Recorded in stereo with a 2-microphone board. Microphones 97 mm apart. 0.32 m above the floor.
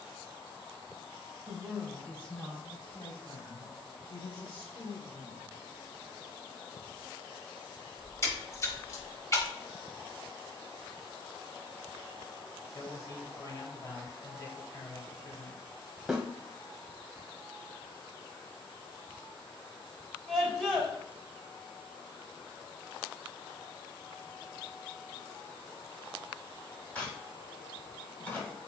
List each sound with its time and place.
1.4 s a woman speaking: 10° right (ahead or behind), 1.1 m; by 5.5 s 65° left (ahead or behind), 2.5 m
8.0 s a splash: 30° left (ahead or behind), 1.0 m
12.7 s a man speaking: 35° left (ahead or behind), 1.4 m
16.1 s a snare drum: centre (ahead or behind), 1.0 m
20.3 s a scream: centre (ahead or behind), 1.0 m
26.9 s a crack: 15° left (ahead or behind), 2 m